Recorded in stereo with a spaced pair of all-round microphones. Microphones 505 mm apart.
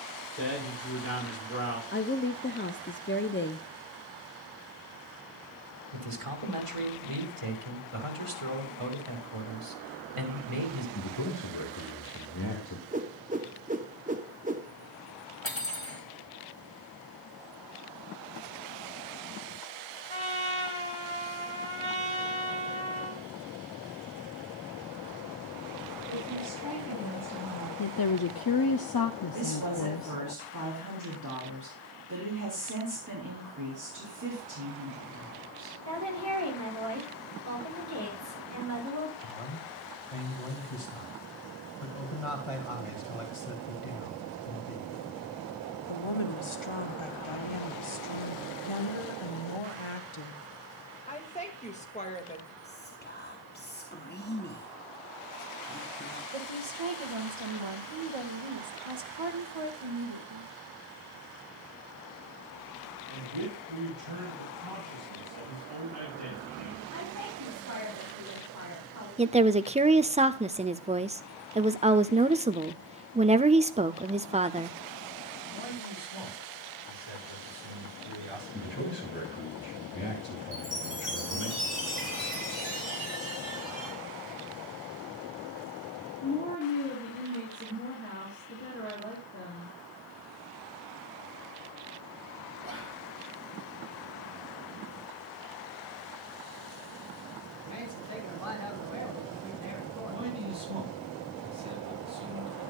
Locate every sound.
0.4 s a man speaking: 25° left (ahead or behind), 5.5 m
1.9 s a woman speaking: 25° left (ahead or behind), 0.6 m
5.9 s a man speaking: 85° right, 2.5 m
10.9 s a man speaking: 45° left (ahead or behind), 2 m
12.9 s a whoosh: 15° right (ahead or behind), 0.8 m
15.4 s cutlery clinking: 60° left (ahead or behind), 1.7 m
20.1 s a trumpet: 70° right (ahead or behind), 3 m
26.1 s a woman speaking: 35° left (ahead or behind), 8.5 m
27.8 s a woman speaking: 45° left (ahead or behind), 0.5 m
29.3 s a woman speaking: 35° right (ahead or behind), 3 m
35.9 s a woman speaking: 30° right (ahead or behind), 7 m
39.2 s a man speaking: 90° left, 2.5 m
45.9 s a woman speaking: 70° left (ahead or behind), 1.3 m
51.1 s a woman speaking: 15° left (ahead or behind), 2 m
52.6 s whispering: 20° left (ahead or behind), 1.0 m
56.3 s a woman speaking: 65° right (ahead or behind), 1.5 m
63.1 s a man speaking: 50° right (ahead or behind), 5.5 m
66.9 s a woman speaking: 30° right (ahead or behind), 3.5 m
69.2 s a woman speaking: 15° right (ahead or behind), 0.5 m
75.5 s a man speaking: 70° right (ahead or behind), 5.5 m
78.5 s a man speaking: 20° left (ahead or behind), 6 m
80.5 s a chime: 60° right (ahead or behind), 7 m
86.2 s a woman speaking: 25° left (ahead or behind), 4.5 m
92.6 s whispering: 25° right (ahead or behind), 1.0 m
97.6 s a man speaking: 35° right (ahead or behind), 7 m
100.1 s a man speaking: 10° right (ahead or behind), 7.5 m